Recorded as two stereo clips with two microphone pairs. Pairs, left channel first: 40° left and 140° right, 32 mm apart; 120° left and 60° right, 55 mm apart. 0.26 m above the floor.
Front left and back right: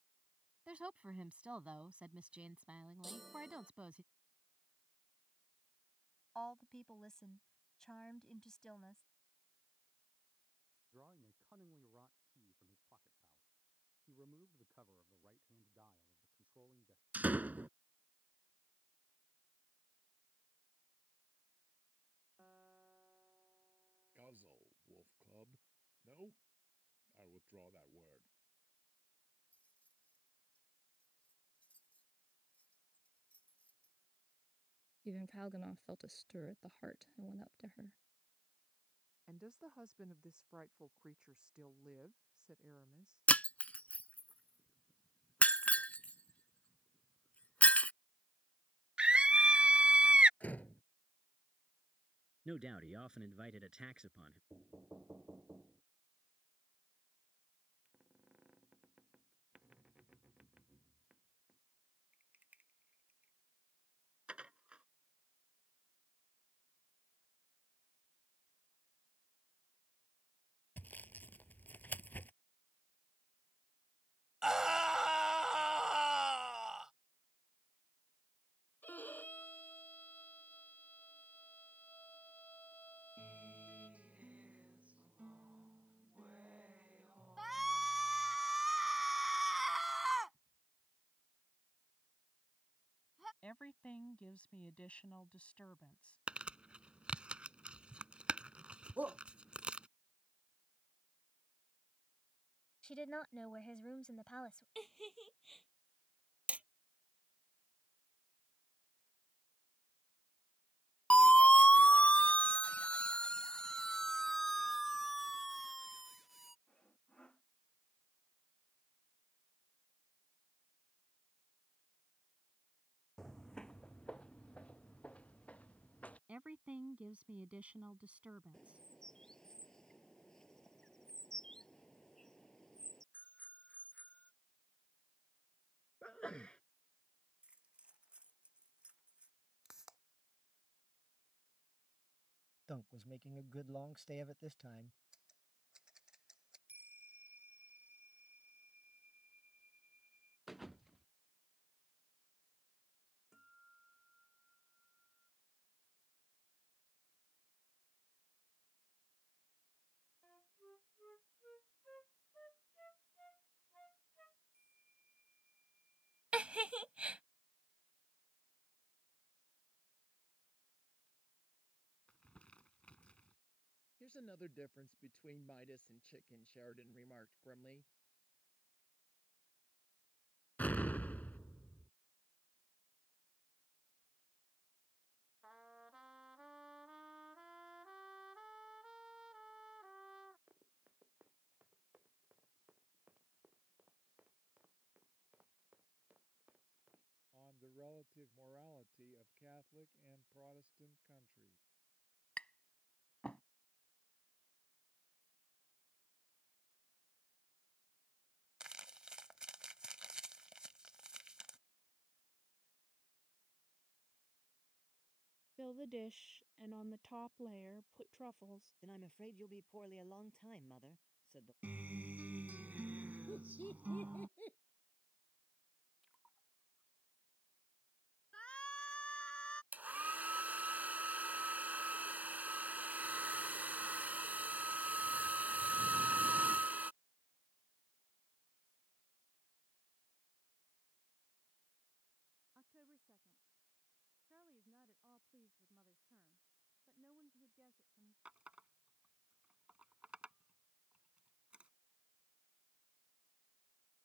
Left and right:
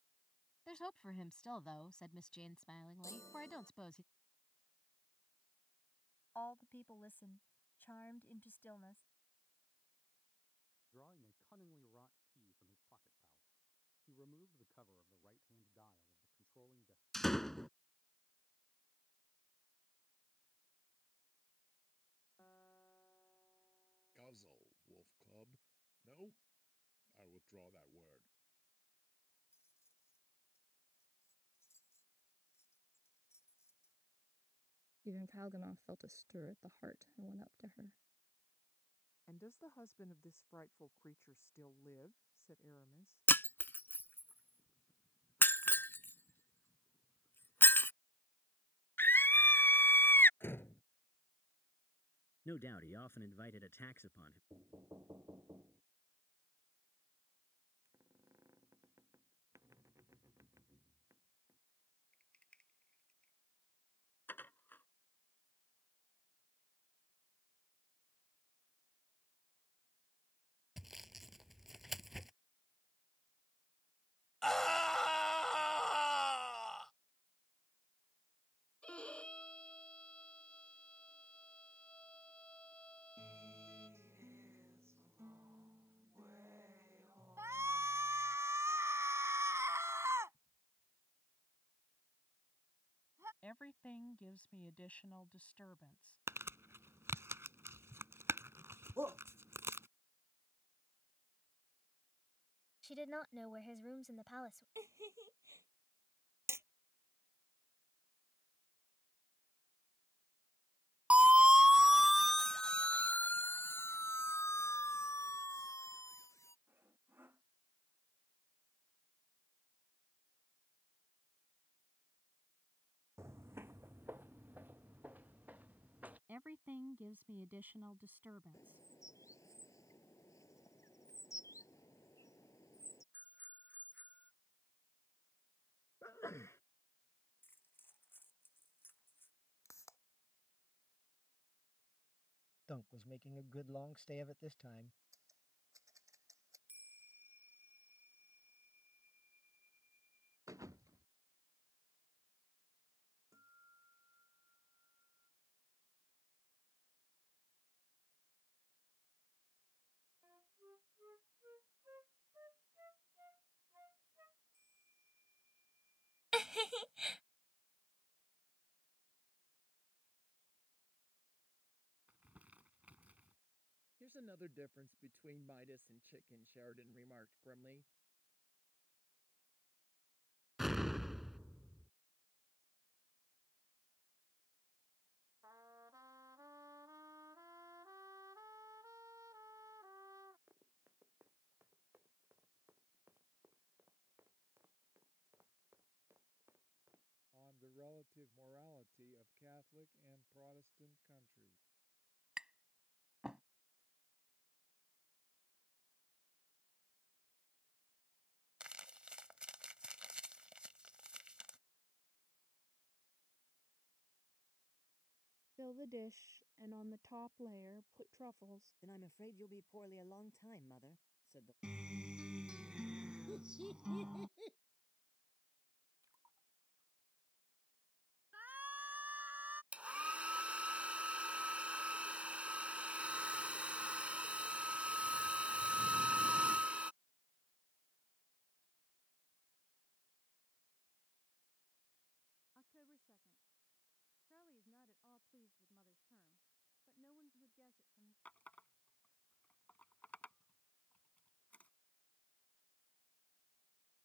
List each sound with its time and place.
0.7 s a woman speaking: 170° right
3.0 s a chime: 135° left
6.3 s a woman speaking: 95° left
10.9 s a man speaking: 175° right
17.1 s a door slam: 160° right
22.4 s a guitar: 170° left
24.1 s a man speaking: 155° right
29.5 s keys jangling: 80° left
35.0 s a woman speaking: 50° right
39.3 s a woman speaking: 155° left
43.3 s breaking glass: 70° left
49.0 s a scream: 165° left
50.4 s a door slam: 70° left
52.5 s a man speaking: 155° left
54.5 s knocking: 95° right
57.9 s a squeak: 80° right
62.1 s a rattle: 175° right
64.3 s dishes clattering: 165° left
70.8 s sawing: 25° left
74.4 s a scream: 175° right
78.8 s a violin: 50° left
83.2 s a guitar: 100° right
87.4 s a shout: 60° right
93.4 s a woman speaking: 60° left
96.3 s crumpling: 90° right
99.0 s a shout: 105° right
102.8 s a woman speaking: 30° left
104.8 s a giggle: 40° right
106.5 s hammering: 100° right
111.1 s a siren: straight ahead; by 116.5 s 135° left
116.7 s sawing: 15° right
123.2 s footsteps: 35° right; by 126.2 s straight ahead
126.3 s a woman speaking: 110° right
128.5 s a bird: 105° left
133.1 s a bicycle bell: 60° left
136.0 s a sneeze: 95° left
137.4 s keys jangling: 170° left
139.7 s a pop: 145° left
142.7 s a man speaking: 155° left
145.1 s scissors: 75° right
146.7 s a bell: 120° right
150.5 s a thud: 55° right
153.3 s a guitar: 60° right
160.2 s a flute: 20° right
164.5 s a bell: 95° right
166.3 s a giggle: 140° right
172.1 s crumpling: 5° right
174.0 s a woman speaking: 10° right
180.6 s an explosion: 20° left
185.4 s a trumpet: 70° right
190.5 s running footsteps: 115° right; by 197.1 s 95° right
197.3 s a man speaking: 100° right
202.4 s tapping: 10° left
208.6 s crumpling: 115° right
215.6 s a woman speaking: 60° right
218.8 s a man speaking: 95° left
221.6 s a guitar: 135° right
223.3 s laughter: 30° left
226.0 s a splash: 55° right
228.3 s a shout: 10° right
229.7 s a hair dryer: 125° right
242.6 s a woman speaking: 175° right
248.2 s a running tap: 175° left